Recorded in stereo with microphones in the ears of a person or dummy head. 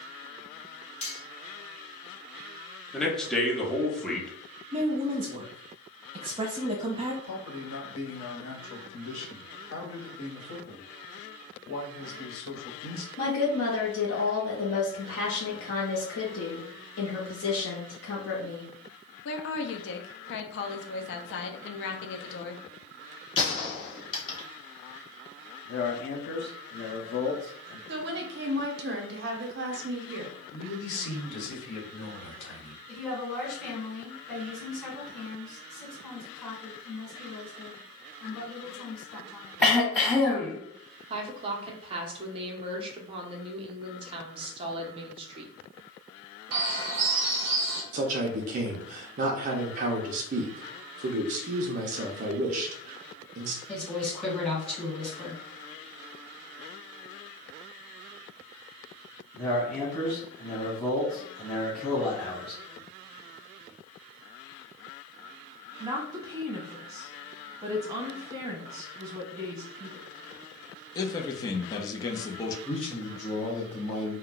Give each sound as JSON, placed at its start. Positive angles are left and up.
{"t": 1.0, "sound": "cutlery clinking", "side_deg": 40, "distance_m": 1.4}
{"t": 2.9, "sound": "a man speaking", "side_deg": 0, "distance_m": 0.9}
{"t": 4.7, "sound": "a woman speaking", "side_deg": -25, "distance_m": 0.5}
{"t": 7.2, "sound": "a man speaking", "side_deg": 85, "distance_m": 1.0}
{"t": 13.2, "sound": "a woman speaking", "side_deg": 80, "distance_m": 0.8}
{"t": 19.2, "sound": "a woman speaking", "side_deg": 70, "distance_m": 0.6}
{"t": 23.4, "sound": "a gunshot", "side_deg": 30, "distance_m": 1.0}
{"t": 25.6, "sound": "a man speaking", "side_deg": 60, "distance_m": 0.6}
{"t": 27.9, "sound": "a woman speaking", "side_deg": -65, "distance_m": 0.8}
{"t": 30.5, "sound": "a man speaking", "side_deg": 70, "distance_m": 1.2}
{"t": 32.9, "sound": "a woman speaking", "side_deg": 0, "distance_m": 1.5}
{"t": 39.6, "sound": "throat clearing", "side_deg": 5, "distance_m": 1.6}
{"t": 41.1, "sound": "a woman speaking", "side_deg": -35, "distance_m": 0.7}
{"t": 46.5, "sound": "a bird", "side_deg": -80, "distance_m": 0.7}
{"t": 47.9, "sound": "a man speaking", "side_deg": -50, "distance_m": 0.5}
{"t": 53.7, "sound": "a woman speaking", "side_deg": 5, "distance_m": 1.6}
{"t": 59.3, "sound": "a man speaking", "side_deg": 5, "distance_m": 0.7}
{"t": 65.8, "sound": "a woman speaking", "side_deg": -15, "distance_m": 0.6}
{"t": 71.0, "sound": "a man speaking", "side_deg": 20, "distance_m": 0.5}
{"t": 72.7, "sound": "a man speaking", "side_deg": 40, "distance_m": 0.9}